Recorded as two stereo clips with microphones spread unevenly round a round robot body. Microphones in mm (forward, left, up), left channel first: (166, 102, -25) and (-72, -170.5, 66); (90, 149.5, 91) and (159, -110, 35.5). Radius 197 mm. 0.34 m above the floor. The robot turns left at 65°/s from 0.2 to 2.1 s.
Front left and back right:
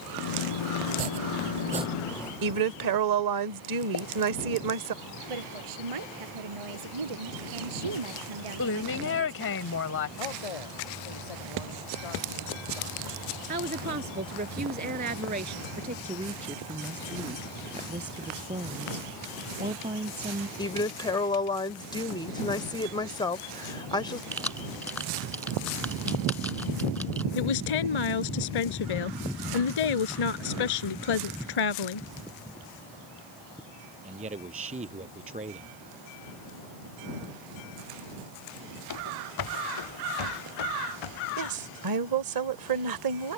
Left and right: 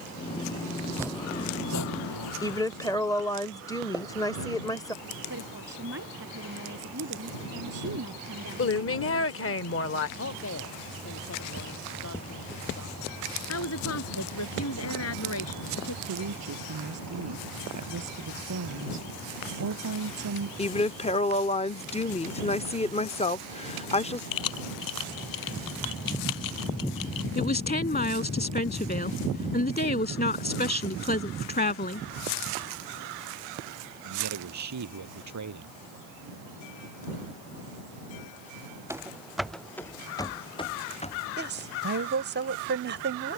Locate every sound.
0.9 s chopping: 150° right; by 2.3 s 130° left
2.4 s a woman speaking: 170° right
3.9 s a pop: 15° left
5.3 s a woman speaking: 130° right
8.6 s a woman speaking: 70° left
10.2 s a man speaking: 65° left
13.5 s a woman speaking: 160° left
16.1 s a woman speaking: 55° right
20.6 s a woman speaking: 35° left
24.3 s keys jangling: 135° left
27.4 s a woman speaking: 45° left
34.0 s a man speaking: 60° right
38.9 s running footsteps: 5° left; by 41.2 s 40° left
41.4 s a woman speaking: 100° right